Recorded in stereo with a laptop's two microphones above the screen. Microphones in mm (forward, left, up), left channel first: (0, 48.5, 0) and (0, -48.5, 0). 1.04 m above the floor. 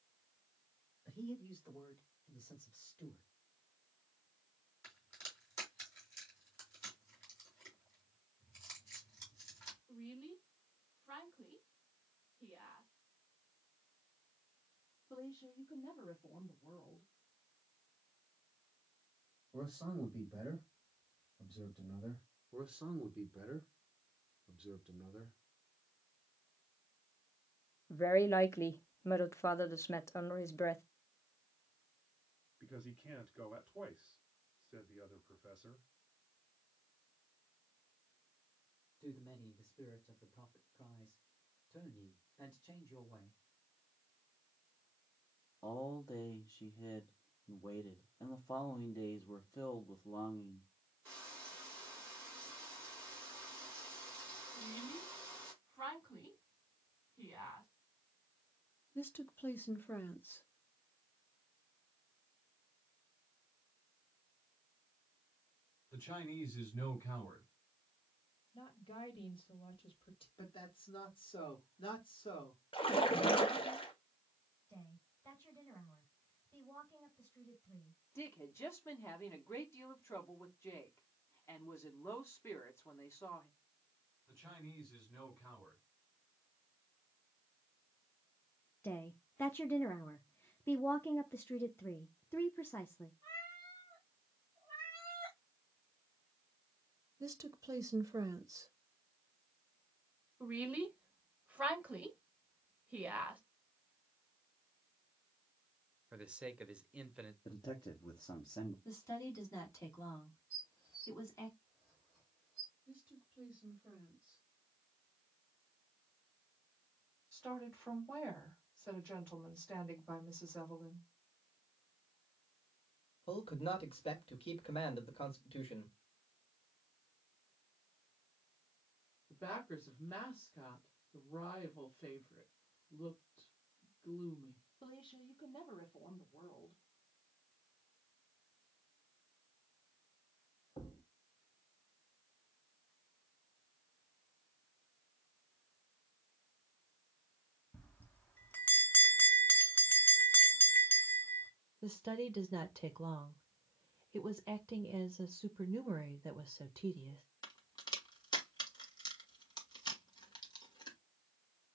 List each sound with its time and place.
1.1 s a man speaking: 15° left (ahead or behind), 3.5 m
4.8 s a crack: 20° left (ahead or behind), 3 m
9.9 s a woman speaking: centre (ahead or behind), 3.5 m
15.1 s a woman speaking: 30° left (ahead or behind), 1.8 m
19.5 s a man speaking: centre (ahead or behind), 1.5 m
22.5 s a man speaking: 10° right (ahead or behind), 0.5 m
27.9 s a woman speaking: 30° left (ahead or behind), 0.6 m
32.6 s a man speaking: 10° right (ahead or behind), 2.5 m
39.0 s a man speaking: 20° left (ahead or behind), 3 m
45.6 s a man speaking: 35° left (ahead or behind), 1.0 m
51.0 s frying: 15° left (ahead or behind), 3 m
54.5 s a woman speaking: 35° left (ahead or behind), 3 m
59.0 s a woman speaking: 20° left (ahead or behind), 0.5 m
65.9 s a man speaking: 25° left (ahead or behind), 3 m
68.5 s a woman speaking: 65° left (ahead or behind), 1.7 m
70.4 s a man speaking: 60° left (ahead or behind), 1.5 m
72.7 s a splash: 65° left (ahead or behind), 0.8 m
74.7 s a woman speaking: 20° left (ahead or behind), 4 m
78.2 s a woman speaking: 25° left (ahead or behind), 1.0 m
84.3 s a man speaking: 10° left (ahead or behind), 4 m
88.8 s a woman speaking: 25° left (ahead or behind), 0.6 m
93.2 s a cat meowing: 25° left (ahead or behind), 3 m
97.2 s a woman speaking: 35° right (ahead or behind), 0.6 m
100.4 s a woman speaking: 15° right (ahead or behind), 0.8 m
106.1 s a man speaking: 10° right (ahead or behind), 0.8 m
107.5 s a man speaking: 40° left (ahead or behind), 1.0 m
108.8 s a woman speaking: 30° left (ahead or behind), 1.9 m
110.5 s dishes clattering: centre (ahead or behind), 3.5 m
112.9 s a woman speaking: 5° right (ahead or behind), 3 m
117.3 s a woman speaking: 10° left (ahead or behind), 3 m
123.3 s a man speaking: 75° left (ahead or behind), 1.5 m
129.3 s a woman speaking: 20° left (ahead or behind), 1.2 m
134.8 s a woman speaking: 55° left (ahead or behind), 1.2 m
140.8 s a thud: 50° left (ahead or behind), 1.7 m
147.7 s a bell: 20° left (ahead or behind), 0.6 m
151.8 s a woman speaking: 30° right (ahead or behind), 0.5 m
157.4 s a crack: 50° left (ahead or behind), 1.5 m